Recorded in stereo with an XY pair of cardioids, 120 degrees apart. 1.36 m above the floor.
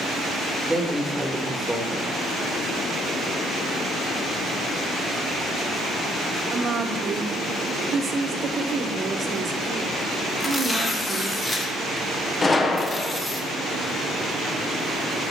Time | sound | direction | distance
0.7 | a man speaking | 5° right | 1.5 m
6.5 | a woman speaking | 40° right | 1.2 m
10.4 | tearing paper | 25° left | 1.4 m
12.4 | a gunshot | 25° left | 0.8 m